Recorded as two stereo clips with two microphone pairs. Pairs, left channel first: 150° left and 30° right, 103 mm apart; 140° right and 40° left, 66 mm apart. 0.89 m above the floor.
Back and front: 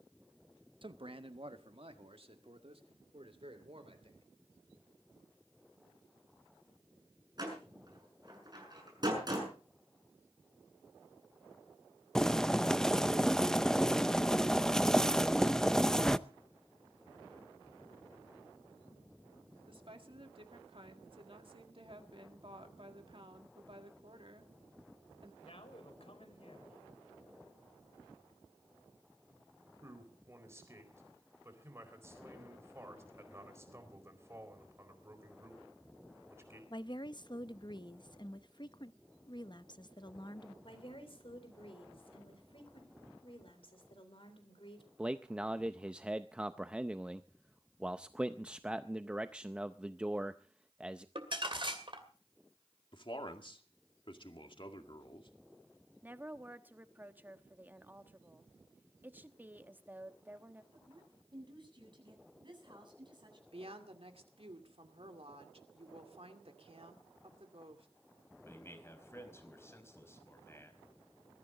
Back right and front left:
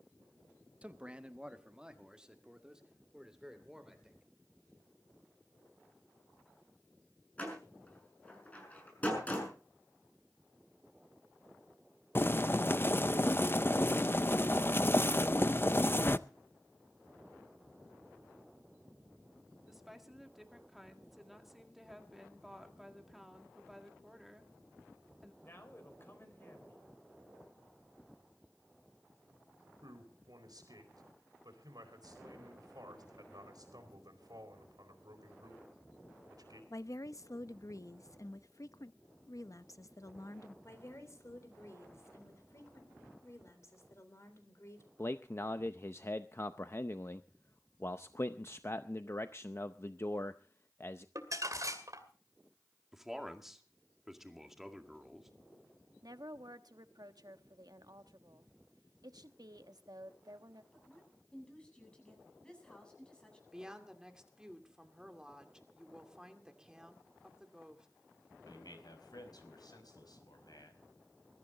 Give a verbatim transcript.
Some Brandon water for my horse, said Porthos, for it is very warm, I think. The spices of different kinds did not seem to have been bought by the pound, but by the quarter. And now it'll come in handy. True, one escaped, but him I had slain in the forest had not I stumbled and fallen upon a broken root, which gave by very slow degrees and with frequent relapses that alarmed him. By very slow degrees and with frequent relapses that alarmed and grieved. Blake nodded his head comprehendingly, whilst Quentin spat in the direction of the door as the Florence, as to most other girls, never a word to reproach her for the unalterable. It should be as though there were no... What induced you to get this house into such... Beyond the next butte from her lodge, you will find the camp of the ghost. But he may have friends who are senseless or mad.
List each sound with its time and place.
0.8 s a man speaking: 30° right, 0.9 m; by 4.2 s 45° right, 3.5 m
7.4 s a door slam: 75° right, 6.5 m
12.2 s boiling: 125° right, 0.6 m
19.7 s a woman speaking: 50° right, 2 m
25.4 s a man speaking: 165° left, 4 m
29.8 s a man speaking: 35° left, 4.5 m
36.7 s a woman speaking: 170° right, 0.7 m
40.6 s a woman speaking: 175° left, 3.5 m
45.0 s a man speaking: 105° right, 0.6 m
51.1 s crumpling: 5° left, 2.5 m
52.9 s a man speaking: 120° left, 2 m
56.0 s a woman speaking: 40° left, 1.1 m
60.7 s a woman speaking: 65° right, 7.5 m
63.5 s a woman speaking: 45° right, 2.5 m
68.5 s a man speaking: 145° right, 4.5 m